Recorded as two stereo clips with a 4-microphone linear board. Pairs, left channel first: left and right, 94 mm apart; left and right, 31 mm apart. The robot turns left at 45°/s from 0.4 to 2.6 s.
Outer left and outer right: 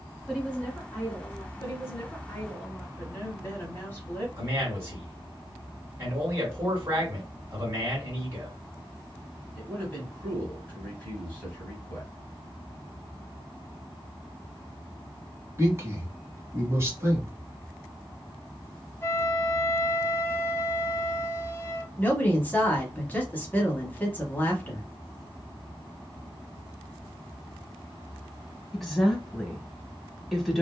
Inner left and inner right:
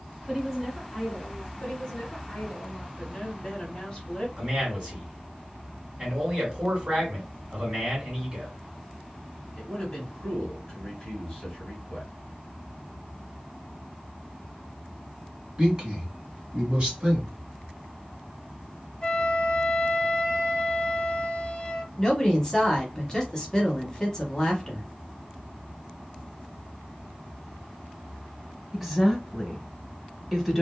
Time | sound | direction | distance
0.3 | a woman speaking | 175° left | 1.2 m
1.6 | a woman speaking | 45° left | 1.7 m
3.0 | a woman speaking | 25° left (ahead or behind) | 1.4 m
4.4 | a man speaking | 25° right (ahead or behind) | 1.9 m
9.6 | a man speaking | 20° left (ahead or behind) | 1.3 m
15.6 | a man speaking | 30° right (ahead or behind) | 1.3 m
19.0 | a flute | 25° left (ahead or behind) | 0.6 m
22.0 | a woman speaking | 20° left (ahead or behind) | 1.1 m
28.7 | a woman speaking | centre (ahead or behind) | 1.0 m